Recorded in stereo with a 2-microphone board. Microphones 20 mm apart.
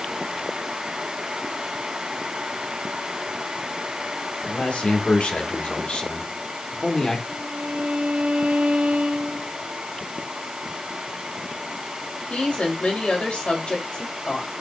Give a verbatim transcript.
And that's the Emperor's Headrooms on the sun. If only I... These and many other subjects of thought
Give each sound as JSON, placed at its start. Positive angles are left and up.
{"t": 4.5, "sound": "a man speaking", "side_deg": 80, "distance_m": 2.0}
{"t": 7.3, "sound": "a violin", "side_deg": -70, "distance_m": 3.0}
{"t": 12.3, "sound": "a woman speaking", "side_deg": 80, "distance_m": 4.5}